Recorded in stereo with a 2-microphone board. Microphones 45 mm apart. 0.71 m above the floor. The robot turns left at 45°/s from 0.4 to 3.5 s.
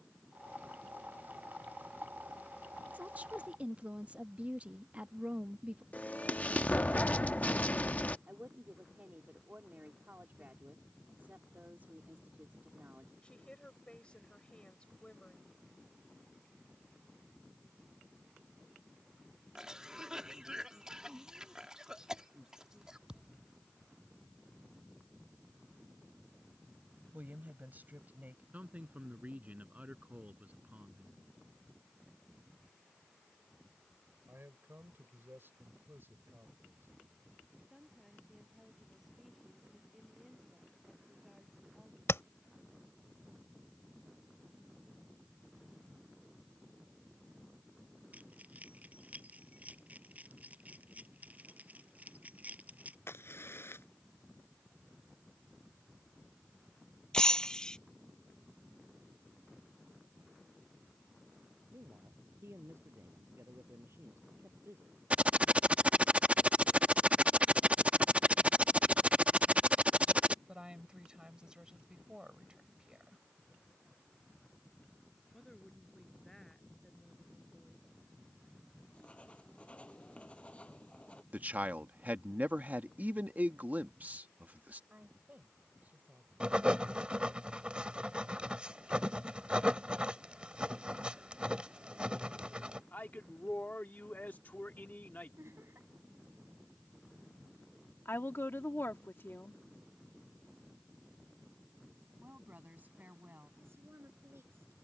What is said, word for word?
Such was the influence of beauty at Rome before. I wouldn't give a penny for ordinary college graduates, except those from the Institute of Technology. She hid her face in her hands, quivering. William had been stripped naked. Something from the region of utter cold was upon him. I have come to possess conclusive confidence. Sometimes the intelligible species is in the intellect as regards the ultimate. Meanwhile, he and Mister Davis, together with their machines, kept busy. But I am three times as rich as before, returned Pierre. Mother wouldn't believe that, said Morgan ruefully. The child had never had even a glimpse of this. I think, she said. I could roar you as twere any night. I will go to the wharf with you. Well, brothers, farewell. See you on the fleets.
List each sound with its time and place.
2.9 s a woman speaking: 40° right (ahead or behind); by 5.8 s 30° right (ahead or behind)
5.9 s an explosion: 35° left (ahead or behind)
8.3 s a woman speaking: 45° right (ahead or behind)
13.2 s a woman speaking: 25° left (ahead or behind)
19.6 s a cough: 15° right (ahead or behind)
23.1 s a thud: 15° right (ahead or behind)
27.1 s a woman speaking: 40° right (ahead or behind)
28.5 s a man speaking: 35° right (ahead or behind)
34.3 s a man speaking: 55° right (ahead or behind)
37.7 s a woman speaking: 5° right (ahead or behind)
42.1 s tapping: 70° left (ahead or behind)
48.1 s keys jangling: 35° right (ahead or behind)
53.1 s a crack: 65° left (ahead or behind)
57.1 s breaking glass: 15° left (ahead or behind)
61.7 s a man speaking: 60° right (ahead or behind)
65.1 s typing on a keyboard: 30° right (ahead or behind)
70.5 s a woman speaking: 20° right (ahead or behind)
75.3 s a woman speaking: 10° left (ahead or behind)
78.9 s writing: 25° left (ahead or behind)
81.3 s a man speaking: 35° right (ahead or behind)
84.9 s a woman speaking: 40° right (ahead or behind)
86.4 s writing: 25° right (ahead or behind)
92.9 s a man speaking: 40° left (ahead or behind)
95.4 s laughter: 80° right
98.0 s a woman speaking: 55° left (ahead or behind)
102.2 s a woman speaking: 40° right (ahead or behind)
103.6 s a woman speaking: 60° right (ahead or behind)